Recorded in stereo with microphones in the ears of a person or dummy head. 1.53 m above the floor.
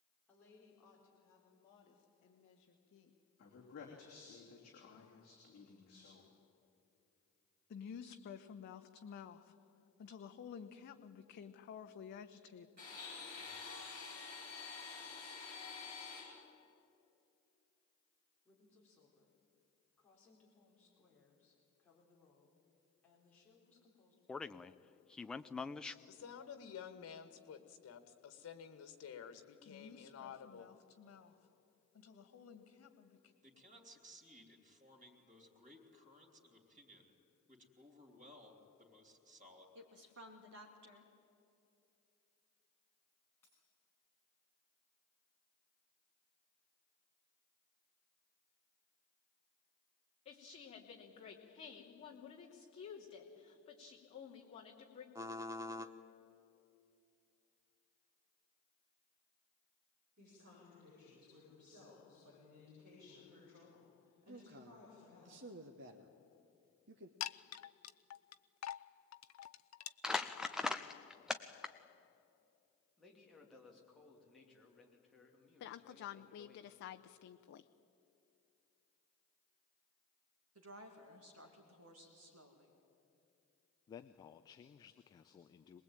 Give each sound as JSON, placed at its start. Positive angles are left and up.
{"t": 0.3, "sound": "a woman speaking", "side_deg": 10, "distance_m": 4.0}
{"t": 3.4, "sound": "a man speaking", "side_deg": 50, "distance_m": 3.0}
{"t": 7.7, "sound": "a woman speaking", "side_deg": 55, "distance_m": 1.4}
{"t": 12.8, "sound": "a blender", "side_deg": -45, "distance_m": 9.0}
{"t": 18.4, "sound": "a woman speaking", "side_deg": 10, "distance_m": 4.0}
{"t": 24.3, "sound": "a man speaking", "side_deg": 5, "distance_m": 0.5}
{"t": 26.1, "sound": "a woman speaking", "side_deg": 85, "distance_m": 1.8}
{"t": 29.6, "sound": "a woman speaking", "side_deg": 80, "distance_m": 2.0}
{"t": 33.4, "sound": "a man speaking", "side_deg": -40, "distance_m": 3.0}
{"t": 39.8, "sound": "a woman speaking", "side_deg": -65, "distance_m": 2.5}
{"t": 43.4, "sound": "a dropped coin", "side_deg": 15, "distance_m": 5.0}
{"t": 50.2, "sound": "a woman speaking", "side_deg": 35, "distance_m": 3.0}
{"t": 55.1, "sound": "typing on a keyboard", "side_deg": -15, "distance_m": 0.7}
{"t": 60.2, "sound": "a woman speaking", "side_deg": -45, "distance_m": 7.0}
{"t": 64.3, "sound": "a man speaking", "side_deg": -65, "distance_m": 1.1}
{"t": 67.2, "sound": "a chime", "side_deg": 80, "distance_m": 0.5}
{"t": 70.0, "sound": "crumpling", "side_deg": 0, "distance_m": 0.7}
{"t": 73.0, "sound": "a man speaking", "side_deg": 0, "distance_m": 2.5}
{"t": 75.6, "sound": "a woman speaking", "side_deg": 60, "distance_m": 0.8}
{"t": 80.5, "sound": "a woman speaking", "side_deg": -70, "distance_m": 2.0}
{"t": 83.9, "sound": "a man speaking", "side_deg": 20, "distance_m": 0.5}